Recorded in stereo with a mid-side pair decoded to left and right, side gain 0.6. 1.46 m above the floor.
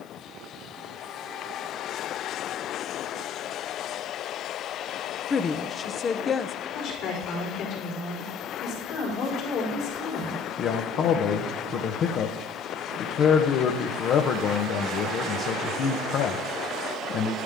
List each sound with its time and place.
5.3 s a woman speaking: 35° left, 0.7 m
6.8 s a woman speaking: 60° left, 4 m
10.6 s a man speaking: 50° left, 1.0 m